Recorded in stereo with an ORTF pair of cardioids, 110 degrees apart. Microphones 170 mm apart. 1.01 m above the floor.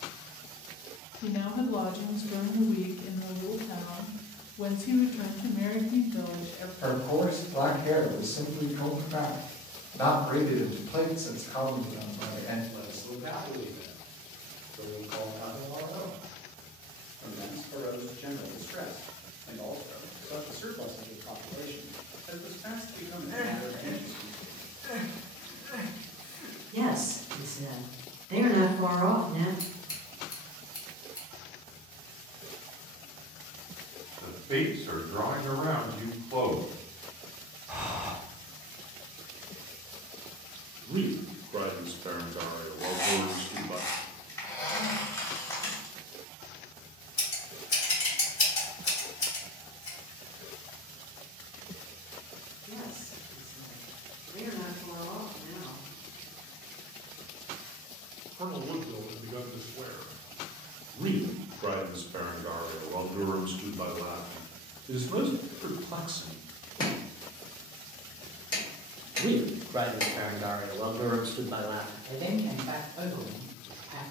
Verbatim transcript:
He now had lodgings during the week in the little town, whence he returned to Merryheath village. Her coarse black hair was simply combed back, not braided into plaits as commonly done by and let us look happily then. So we'll call Catalano. From thence arose general distress, and also such a surplus of the population as was fast to become a matter of interest. Yes, he said. They are not far off now. The fates are drawing around you close. Weep, cried Miss Berengaria, while words flew by. Yes, they are not far off now. Colonel Woodville had begun to swear. Read, cried Miss Berengaria, while Durham stood by laughing. It is most perplexing. Read, cried Miss Berengaria, while Durham stood by laughing. They then came back over me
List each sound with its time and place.
1.2 s a woman speaking: 70° left, 0.6 m
6.8 s a man speaking: 15° left, 1.5 m
12.7 s a man speaking: 30° right, 1.0 m
17.2 s a man speaking: 15° left, 1.4 m
23.3 s crying: 5° left, 0.8 m
26.7 s a woman speaking: 40° right, 1.2 m
29.6 s scissors: 25° left, 0.9 m
34.2 s a man speaking: 35° right, 1.0 m
37.7 s breathing: 5° right, 1.1 m
40.9 s a man speaking: 30° right, 0.7 m
42.8 s a squeak: 20° left, 1.5 m
47.2 s scissors: 40° left, 1.2 m
52.7 s a woman speaking: 5° left, 1.1 m
58.4 s a man speaking: 25° right, 0.7 m
60.9 s a man speaking: 30° right, 0.9 m
66.8 s chopping: 30° left, 1.2 m
69.2 s a man speaking: 25° right, 0.7 m
72.1 s a man speaking: 30° right, 1.0 m